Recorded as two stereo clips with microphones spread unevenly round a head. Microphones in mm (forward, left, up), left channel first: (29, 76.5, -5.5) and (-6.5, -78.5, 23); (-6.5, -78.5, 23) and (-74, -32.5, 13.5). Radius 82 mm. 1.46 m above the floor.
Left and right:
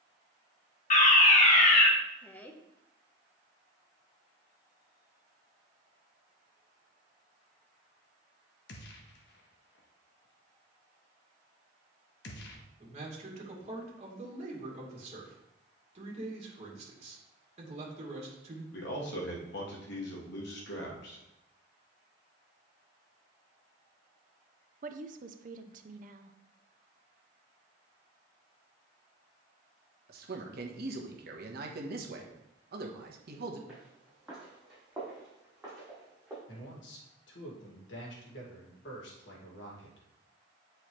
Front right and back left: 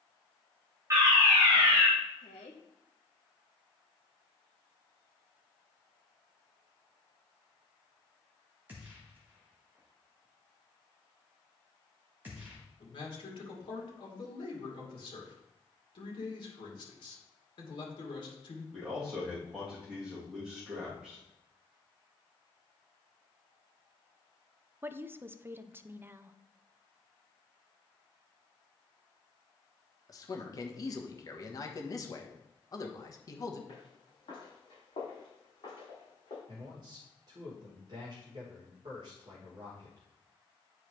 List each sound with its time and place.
0.9 s a fire alarm: 95° left, 1.3 m
2.2 s a woman speaking: 5° right, 1.0 m
8.7 s a gunshot: 65° left, 0.9 m
12.8 s a man speaking: 50° right, 2 m
18.7 s a man speaking: 60° left, 2 m
24.8 s a woman speaking: 150° right, 0.6 m
30.1 s a man speaking: 80° right, 1.3 m
33.7 s footsteps: 20° right, 3.5 m; by 36.4 s 15° right, 5.5 m
36.5 s a man speaking: 85° left, 2.5 m